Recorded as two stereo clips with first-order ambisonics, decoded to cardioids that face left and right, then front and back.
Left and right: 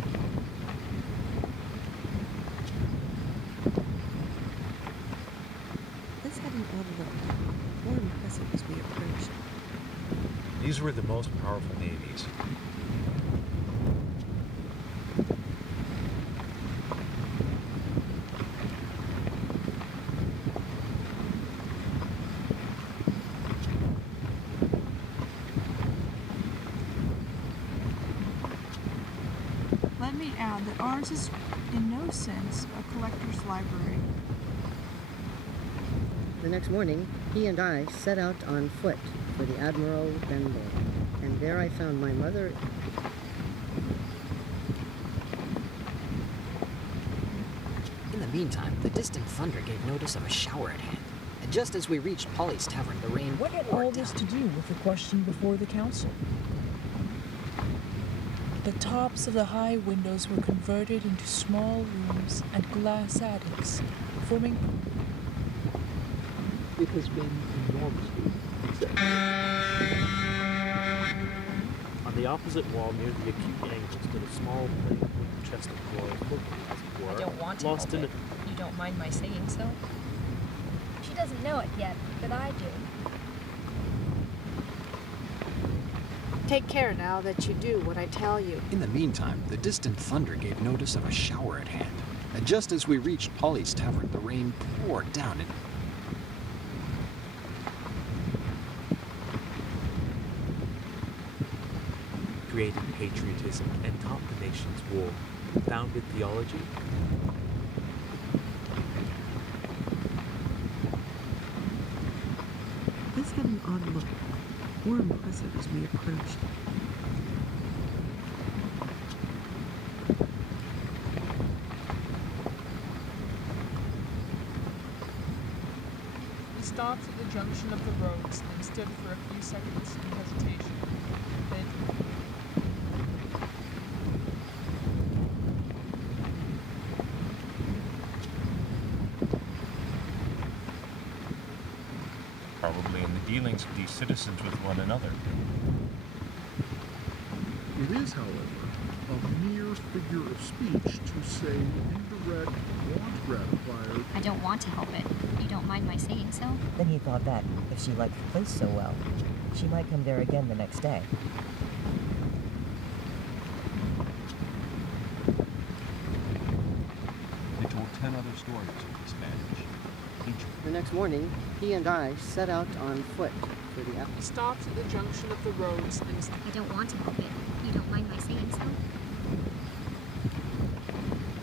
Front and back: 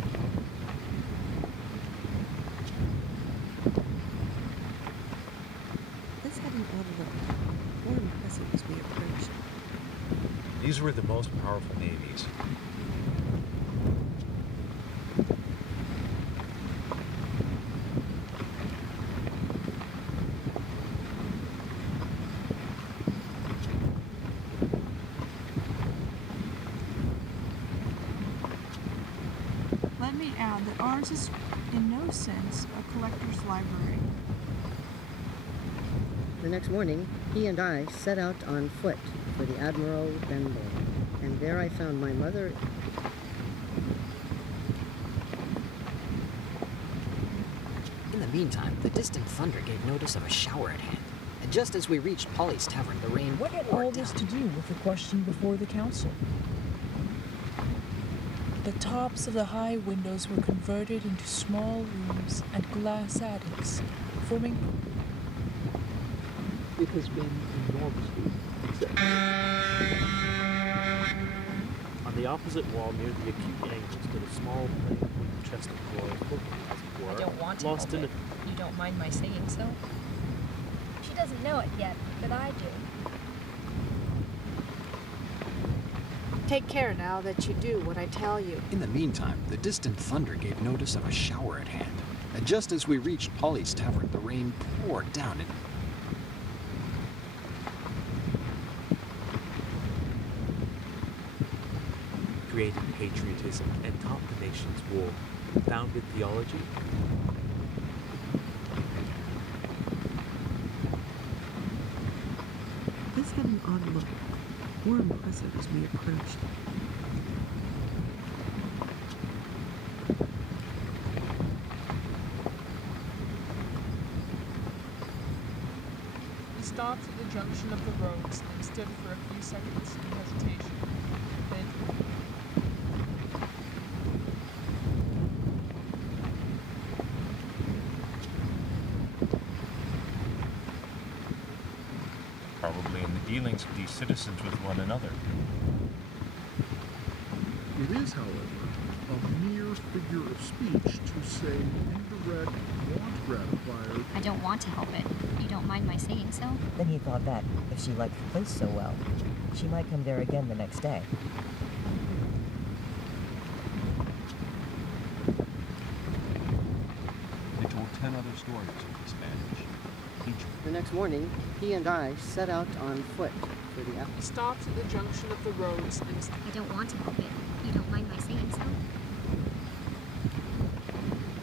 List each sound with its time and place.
6.2 s a woman speaking: 150° right
10.6 s a man speaking: 5° left
30.0 s a woman speaking: 175° left
36.4 s a man speaking: 55° right
48.1 s a man speaking: straight ahead
53.3 s a woman speaking: 60° left
58.6 s a woman speaking: 100° right
66.8 s a man speaking: 135° right
69.0 s a car horn: 150° left
72.0 s a man speaking: 120° left
77.1 s a woman speaking: straight behind
81.0 s a woman speaking: 165° right
86.5 s a woman speaking: 105° left
88.7 s a man speaking: 95° right
102.5 s a man speaking: 150° right
113.1 s a woman speaking: 175° right
126.6 s a woman speaking: 125° left
142.6 s a man speaking: 85° right
147.8 s a man speaking: 135° right
154.1 s a woman speaking: 50° left
156.8 s a man speaking: 70° right
167.6 s a man speaking: 45° left
170.6 s a man speaking: 120° right
174.2 s a woman speaking: 60° right
176.4 s a woman speaking: 105° right